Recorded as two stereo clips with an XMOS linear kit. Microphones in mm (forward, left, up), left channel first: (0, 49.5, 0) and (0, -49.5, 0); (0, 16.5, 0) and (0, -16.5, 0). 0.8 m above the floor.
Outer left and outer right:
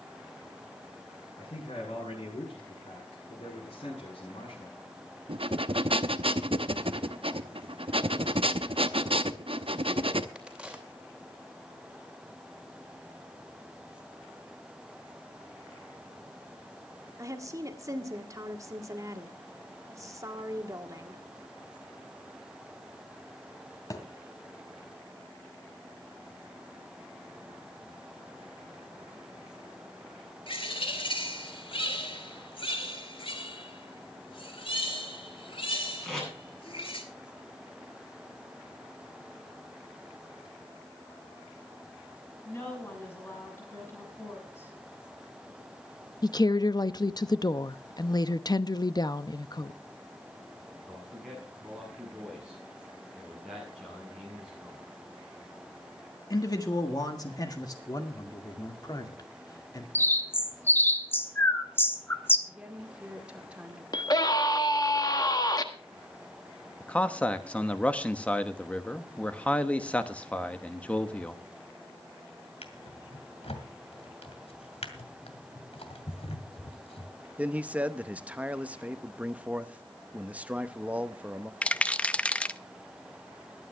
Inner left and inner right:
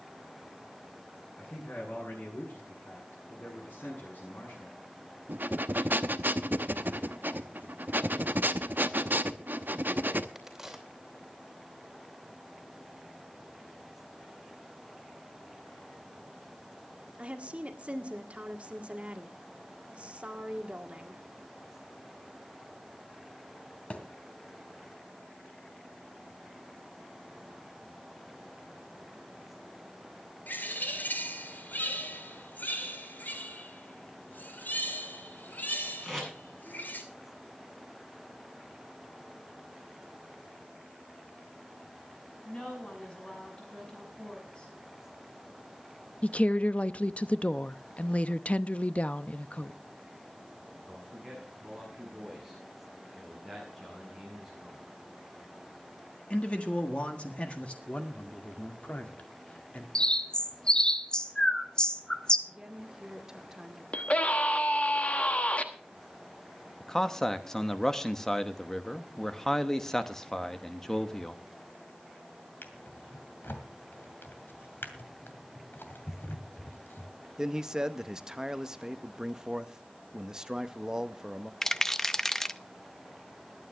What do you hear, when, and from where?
1.4 s a man speaking: 70° left (ahead or behind), 8.5 m
5.3 s breathing: 65° right (ahead or behind), 0.8 m
10.3 s a crack: 10° right (ahead or behind), 3 m
17.2 s a woman speaking: 35° right (ahead or behind), 1.6 m
23.9 s a thud: 35° left (ahead or behind), 2 m
30.5 s a bird: 60° left (ahead or behind), 2.5 m
36.0 s tape being pulled: 5° left (ahead or behind), 8.5 m
42.5 s a woman speaking: 25° left (ahead or behind), 6.5 m
46.2 s a woman speaking: 40° left (ahead or behind), 0.6 m
50.9 s a man speaking: 5° right (ahead or behind), 8.5 m
56.3 s a man speaking: 40° left (ahead or behind), 1.5 m
57.9 s a man speaking: 40° left (ahead or behind), 2 m
60.0 s a bird: 25° left (ahead or behind), 1.0 m
62.5 s a woman speaking: 10° right (ahead or behind), 2 m
63.9 s a scream: 40° left (ahead or behind), 1.3 m
66.8 s a man speaking: 15° left (ahead or behind), 1.1 m
72.6 s a drawer: 80° left, 2 m
77.4 s a man speaking: 15° right (ahead or behind), 0.8 m
81.6 s a rattle: 15° left (ahead or behind), 0.5 m